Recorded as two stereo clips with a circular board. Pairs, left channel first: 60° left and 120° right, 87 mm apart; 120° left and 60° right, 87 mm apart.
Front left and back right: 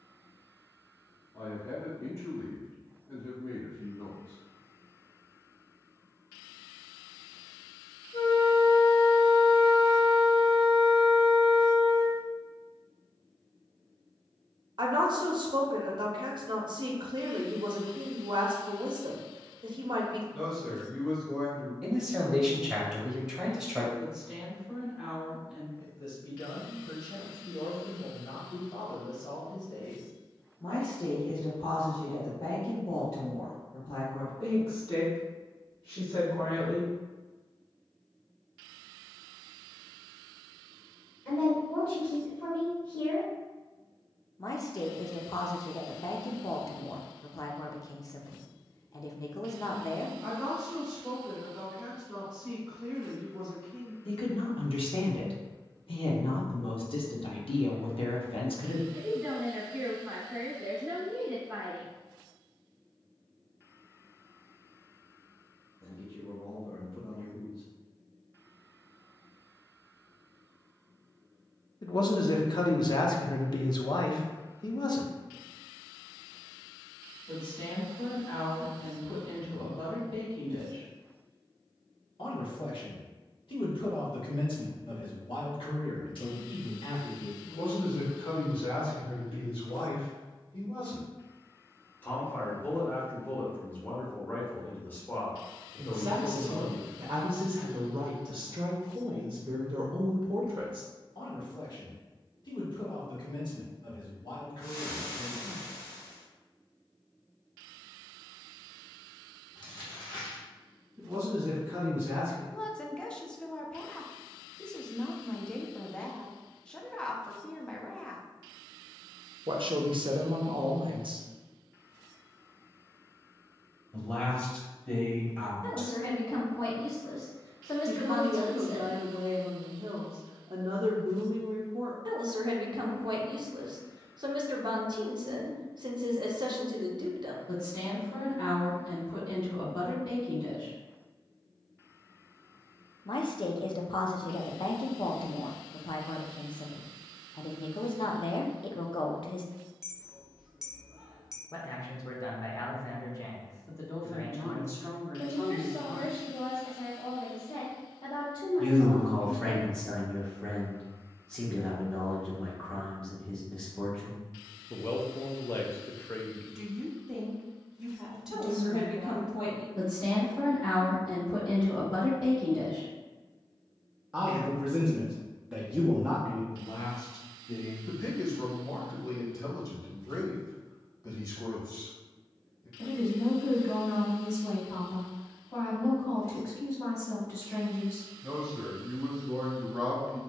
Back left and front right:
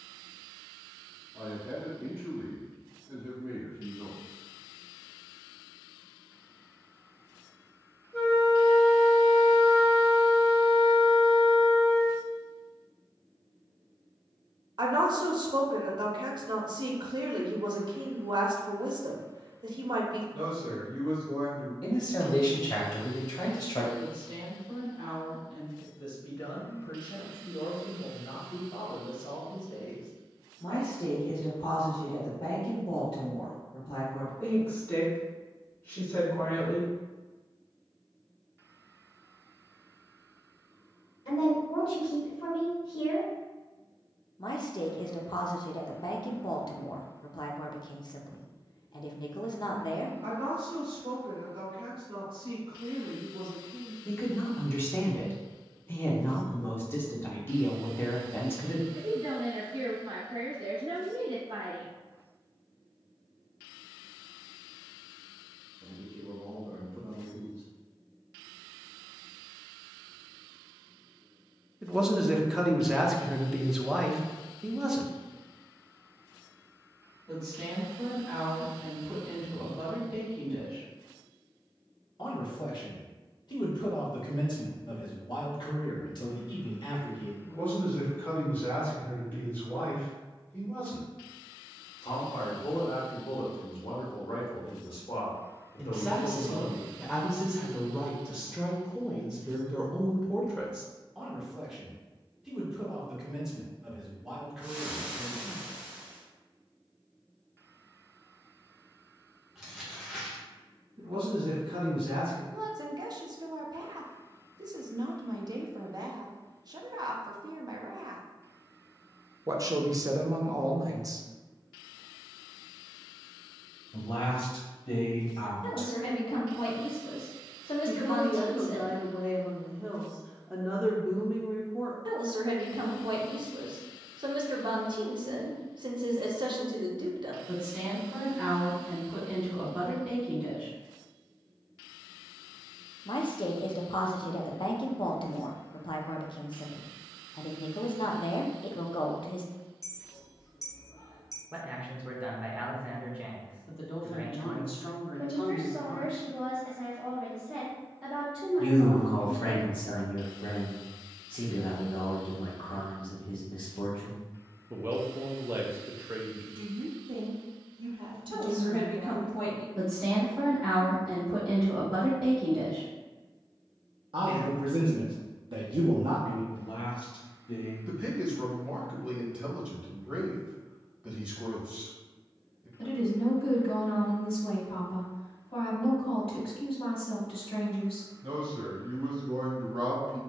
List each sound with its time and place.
1.3 s a man speaking: 5° left, 1.5 m
8.1 s a flute: 40° left, 1.1 m
14.8 s a woman speaking: 90° right, 0.7 m
20.3 s a man speaking: 30° right, 1.7 m
21.8 s a man speaking: 160° left, 1.4 m
24.0 s a woman speaking: 35° right, 1.5 m
25.8 s a man speaking: 95° left, 1.2 m
30.6 s a woman speaking: 105° left, 1.2 m
34.4 s a woman speaking: 55° left, 1.7 m
41.2 s a woman speaking: 115° left, 1.4 m
44.4 s a woman speaking: 100° left, 0.6 m
50.2 s a woman speaking: 35° right, 1.5 m
54.0 s a woman speaking: 55° left, 0.9 m
58.9 s a woman speaking: 40° right, 1.2 m
65.8 s a man speaking: 5° left, 0.7 m
71.8 s a man speaking: 25° left, 0.6 m
77.3 s a woman speaking: 20° left, 1.8 m
82.2 s a man speaking: 85° left, 1.2 m
87.4 s a man speaking: 50° left, 1.6 m
92.0 s a man speaking: 130° left, 1.1 m
95.8 s a woman speaking: 155° right, 0.7 m
101.2 s a man speaking: 25° left, 1.5 m
104.6 s frying: 10° left, 1.2 m
109.5 s crumpling: 25° left, 1.2 m
111.0 s a man speaking: 60° right, 1.5 m
112.5 s a woman speaking: 20° right, 0.6 m
119.5 s a woman speaking: 105° right, 0.5 m
123.9 s a man speaking: 135° left, 1.4 m
125.6 s a woman speaking: 115° left, 1.2 m
127.9 s a woman speaking: 145° right, 0.5 m
132.1 s a woman speaking: 85° right, 0.7 m
137.5 s a woman speaking: 20° left, 1.0 m
143.1 s a woman speaking: 90° left, 0.5 m
149.8 s a clink: 160° left, 0.7 m
151.5 s a man speaking: 10° left, 0.8 m
153.7 s a woman speaking: 120° left, 1.2 m
155.2 s a woman speaking: 20° left, 1.0 m
158.6 s a man speaking: 140° left, 0.7 m
164.7 s a man speaking: straight ahead, 0.6 m
166.6 s a woman speaking: 35° right, 0.7 m
168.3 s a woman speaking: 60° left, 1.7 m
169.8 s a woman speaking: 15° left, 1.5 m
174.1 s a man speaking: 40° right, 0.6 m
176.5 s a man speaking: 100° left, 0.9 m
177.9 s a man speaking: 15° left, 1.4 m
182.8 s a woman speaking: 115° left, 1.6 m
188.2 s a man speaking: 40° right, 1.4 m